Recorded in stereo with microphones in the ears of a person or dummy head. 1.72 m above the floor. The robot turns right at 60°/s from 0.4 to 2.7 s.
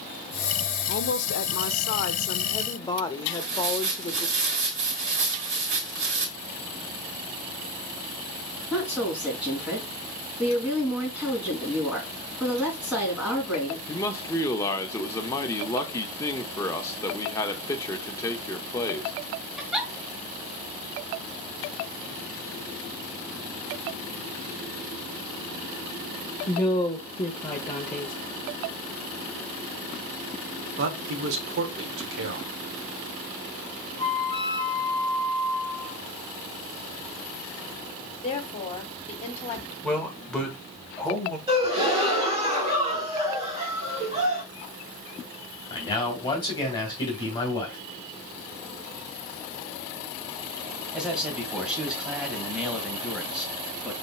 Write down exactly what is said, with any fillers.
Almost at my side, some heavy body had fallen to the ground. Not so, said Jimfred. We are really more intelligent than you are. For the left side of our brain... You must realize it was a mighty lucky thing for us that we had a pitcher to take your place. No, replied Dantes. But he was portly to Charon. Therefore, the intellect... Well, but... Hold on. I now once again ask you to be my wife. As I've said before, she was clad in the mail of endurance, but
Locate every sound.
0.9 s a woman speaking: 40° left, 0.7 m; by 4.3 s 145° left, 0.7 m
3.3 s tearing paper: 55° right (ahead or behind), 2.5 m
8.7 s a woman speaking: 5° left (ahead or behind), 3 m
13.9 s a man speaking: 10° left (ahead or behind), 0.9 m
19.6 s a giggle: 10° left (ahead or behind), 1.3 m
26.5 s a woman speaking: 10° left (ahead or behind), 0.7 m
30.8 s a man speaking: 55° right (ahead or behind), 1.2 m
34.0 s a flute: 15° left (ahead or behind), 1.7 m
38.2 s a woman speaking: 25° left (ahead or behind), 1.3 m
39.8 s a man speaking: 15° left (ahead or behind), 1.4 m
41.5 s a gasp: 15° right (ahead or behind), 4 m
45.7 s a man speaking: 35° left (ahead or behind), 2 m
50.9 s a man speaking: 5° left (ahead or behind), 1.4 m